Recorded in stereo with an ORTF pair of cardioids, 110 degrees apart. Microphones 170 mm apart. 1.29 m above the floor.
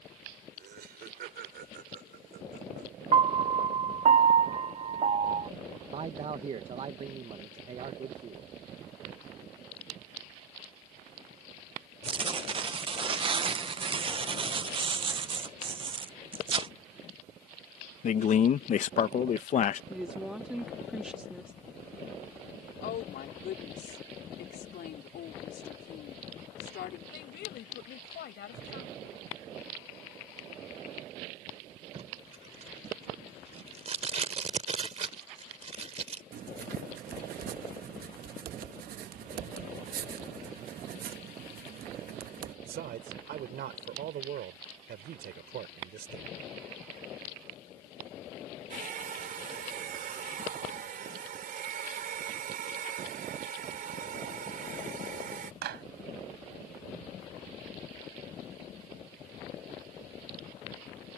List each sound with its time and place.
0.6 s laughter: 60° right; by 2.9 s 70° right
3.1 s a piano: 35° right
5.9 s a man speaking: 40° right
12.1 s tearing paper: 30° right
18.0 s a man speaking: 45° left
19.9 s a woman speaking: 5° right
22.8 s a woman speaking: 65° left
27.1 s a woman speaking: 70° left
31.9 s tape being pulled: 35° right
36.3 s writing: 60° right
42.6 s a man speaking: 65° right
48.7 s a hair dryer: 50° right
55.6 s a clap: 70° right